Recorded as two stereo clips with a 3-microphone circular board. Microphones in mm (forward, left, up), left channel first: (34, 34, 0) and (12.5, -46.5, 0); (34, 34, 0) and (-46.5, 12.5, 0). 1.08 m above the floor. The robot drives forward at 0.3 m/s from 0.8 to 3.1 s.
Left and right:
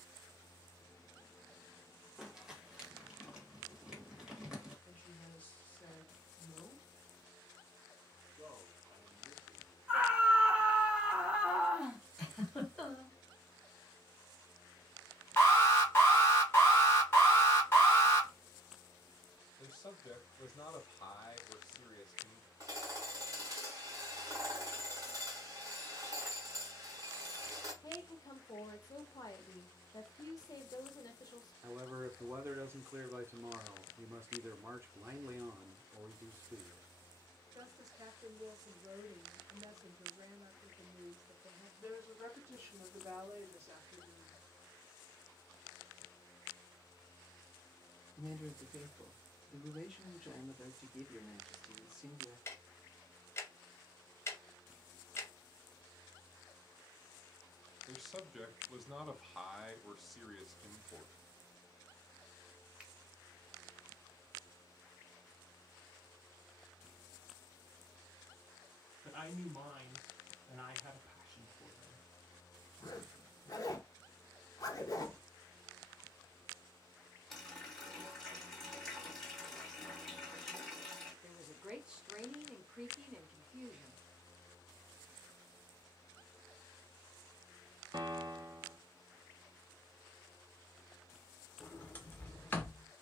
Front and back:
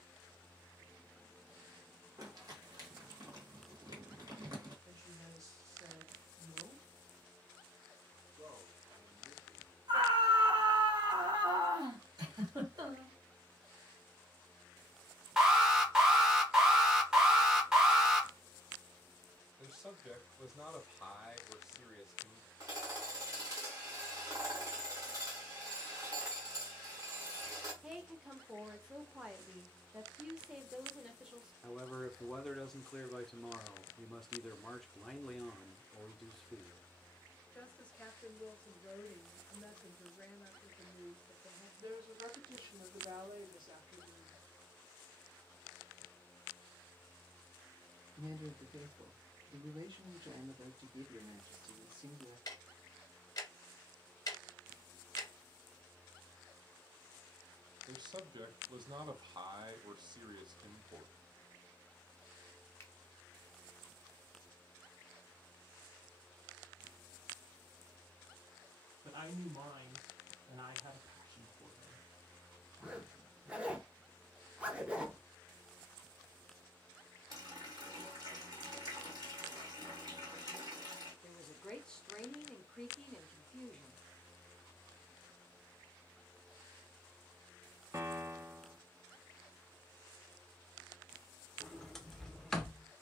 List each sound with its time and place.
2.2 s crumpling: 175° left, 1.0 m
4.8 s a woman speaking: 145° left, 1.4 m
8.3 s a man speaking: 140° right, 1.4 m
9.9 s a scream: straight behind, 1.0 m
12.2 s a giggle: 160° left, 1.8 m
15.4 s an alarm: 115° left, 0.9 m
19.6 s a man speaking: 115° left, 1.3 m
22.6 s hammering: 135° right, 1.1 m
27.8 s a woman speaking: 115° left, 0.9 m
31.6 s a man speaking: 70° right, 0.6 m
37.5 s a woman speaking: 60° right, 0.7 m
41.8 s a woman speaking: 160° right, 1.4 m
48.1 s a man speaking: 170° left, 1.3 m
52.5 s ticking: 30° left, 0.6 m
57.9 s a man speaking: 165° left, 0.6 m
62.8 s a finger snap: 30° right, 0.7 m
69.0 s a woman speaking: 165° left, 2 m
72.8 s a zipper: 120° left, 0.7 m
77.3 s a running tap: 160° left, 1.9 m
81.2 s a woman speaking: 45° right, 0.7 m
87.9 s a piano: 115° right, 0.5 m
91.6 s a sliding door: 95° left, 0.6 m